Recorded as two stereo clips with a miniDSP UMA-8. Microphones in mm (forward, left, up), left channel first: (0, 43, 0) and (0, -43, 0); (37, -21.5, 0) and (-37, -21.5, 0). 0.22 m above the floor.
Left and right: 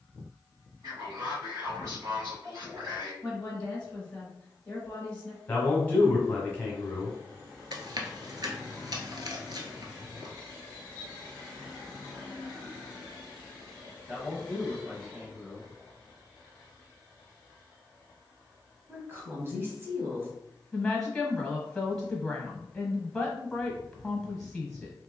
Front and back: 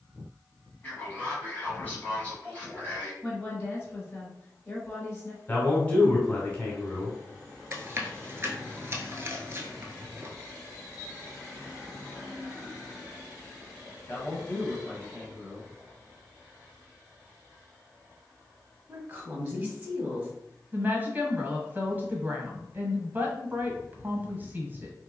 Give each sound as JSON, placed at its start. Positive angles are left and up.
{"t": 0.8, "sound": "a man speaking", "azimuth_deg": -60, "distance_m": 1.4}
{"t": 3.2, "sound": "a woman speaking", "azimuth_deg": 30, "distance_m": 1.1}
{"t": 5.5, "sound": "a man speaking", "azimuth_deg": 40, "distance_m": 1.5}
{"t": 7.7, "sound": "chewing", "azimuth_deg": -125, "distance_m": 0.8}
{"t": 14.1, "sound": "a man speaking", "azimuth_deg": -15, "distance_m": 1.0}
{"t": 18.9, "sound": "a woman speaking", "azimuth_deg": -125, "distance_m": 1.4}
{"t": 20.7, "sound": "a woman speaking", "azimuth_deg": 175, "distance_m": 1.2}